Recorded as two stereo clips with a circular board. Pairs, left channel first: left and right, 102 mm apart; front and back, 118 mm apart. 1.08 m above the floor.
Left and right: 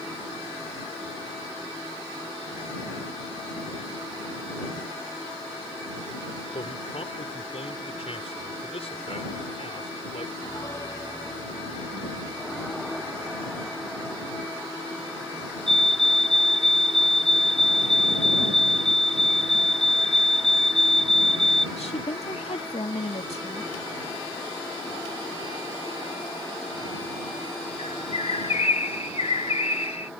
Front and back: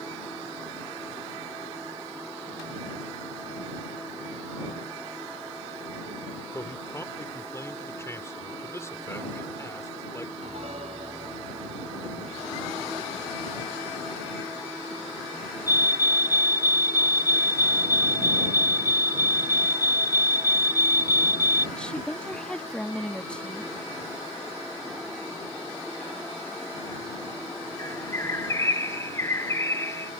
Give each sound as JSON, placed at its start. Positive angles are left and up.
{"t": 6.5, "sound": "a man speaking", "azimuth_deg": 70}
{"t": 10.4, "sound": "a piano", "azimuth_deg": 150}
{"t": 15.7, "sound": "a fire alarm", "azimuth_deg": 110}
{"t": 21.8, "sound": "a woman speaking", "azimuth_deg": 80}
{"t": 27.8, "sound": "a bird", "azimuth_deg": 65}